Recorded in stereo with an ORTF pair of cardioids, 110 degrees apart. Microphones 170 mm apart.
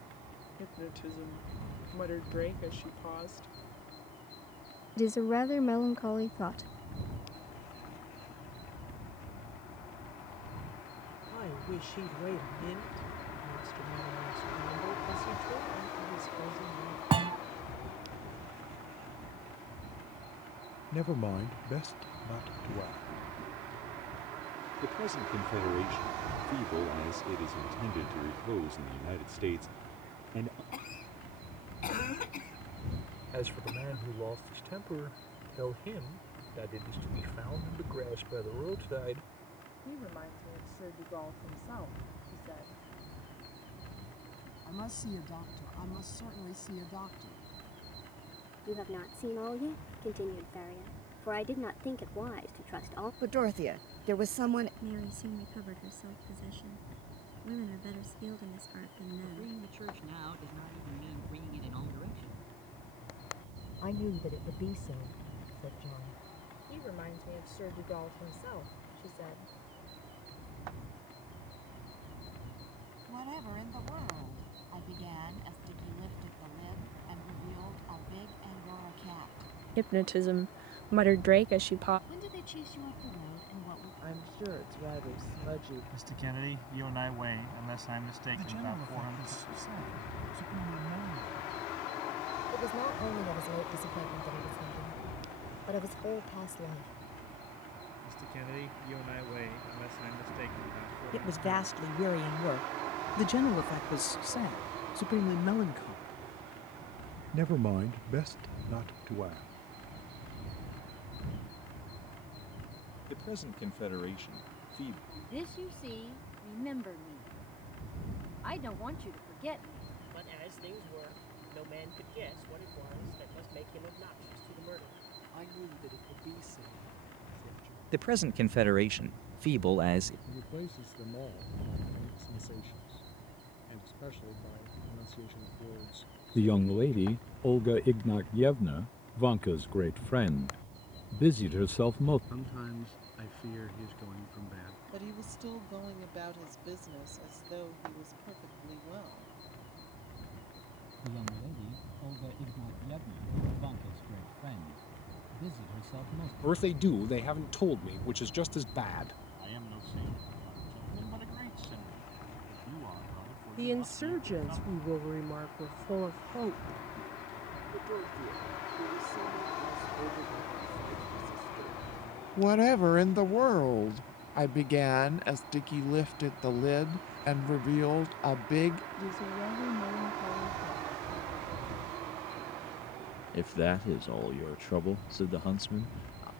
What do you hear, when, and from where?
0.6 s a woman speaking: 55° left
5.0 s a woman speaking: 15° left
11.3 s a woman speaking: 55° left
17.1 s a thud: 30° right
20.9 s a man speaking: 40° left
24.8 s a man speaking: 50° right
30.7 s a cough: 55° left
33.3 s a man speaking: 15° right
39.9 s a woman speaking: 20° left
44.6 s a woman speaking: 25° left
48.7 s a woman speaking: 15° left
53.2 s a woman speaking: 65° right
54.8 s a woman speaking: 55° right
59.2 s a man speaking: 35° right
63.8 s a woman speaking: 50° left
66.7 s a woman speaking: 65° left
73.1 s a woman speaking: 30° right
79.8 s a woman speaking: 65° right
82.1 s a woman speaking: 50° left
84.0 s a woman speaking: 25° right
85.9 s a man speaking: 25° right
88.3 s a man speaking: 45° right
92.5 s a woman speaking: 45° left
98.0 s a man speaking: 55° right
101.1 s a man speaking: 40° left
103.2 s a man speaking: 70° left
107.3 s a man speaking: 65° right
113.1 s a man speaking: 35° left
115.1 s a woman speaking: 5° left
120.1 s a man speaking: 60° right
125.3 s a woman speaking: 60° right
127.9 s a man speaking: 60° right
130.3 s a man speaking: 35° left
136.3 s a man speaking: 10° left
142.3 s a man speaking: 5° left
144.9 s a woman speaking: 40° right
151.0 s a man speaking: 35° right
156.4 s a man speaking: 35° left
159.4 s a man speaking: 30° right
163.6 s a woman speaking: 20° right
167.7 s a woman speaking: 60° right
172.4 s a woman speaking: 55° left
179.0 s a woman speaking: 20° left
183.3 s a man speaking: 60° left